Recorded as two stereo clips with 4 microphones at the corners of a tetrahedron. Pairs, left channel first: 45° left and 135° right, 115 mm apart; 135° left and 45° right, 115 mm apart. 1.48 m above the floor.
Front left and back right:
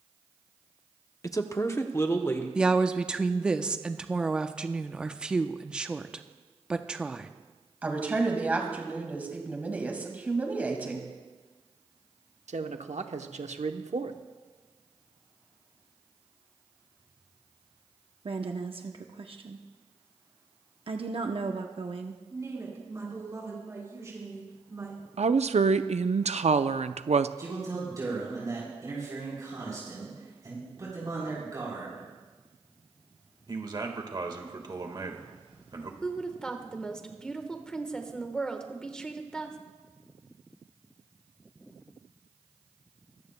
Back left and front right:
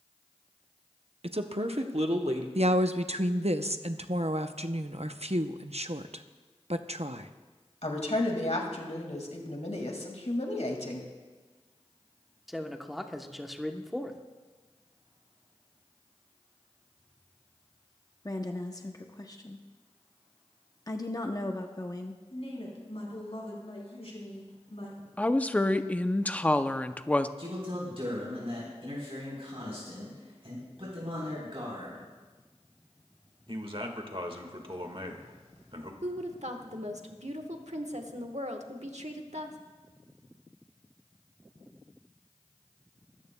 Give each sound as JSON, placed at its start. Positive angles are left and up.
{"t": 1.2, "sound": "a man speaking", "azimuth_deg": -15, "distance_m": 0.6}
{"t": 2.5, "sound": "a woman speaking", "azimuth_deg": -55, "distance_m": 0.6}
{"t": 7.8, "sound": "a woman speaking", "azimuth_deg": 150, "distance_m": 2.0}
{"t": 12.5, "sound": "a man speaking", "azimuth_deg": -135, "distance_m": 0.9}
{"t": 18.2, "sound": "a woman speaking", "azimuth_deg": -170, "distance_m": 0.8}
{"t": 22.3, "sound": "a woman speaking", "azimuth_deg": 160, "distance_m": 4.5}
{"t": 25.2, "sound": "a woman speaking", "azimuth_deg": -150, "distance_m": 0.5}
{"t": 27.4, "sound": "a man speaking", "azimuth_deg": -80, "distance_m": 4.0}
{"t": 33.5, "sound": "a man speaking", "azimuth_deg": -85, "distance_m": 1.6}
{"t": 36.0, "sound": "a woman speaking", "azimuth_deg": -40, "distance_m": 1.3}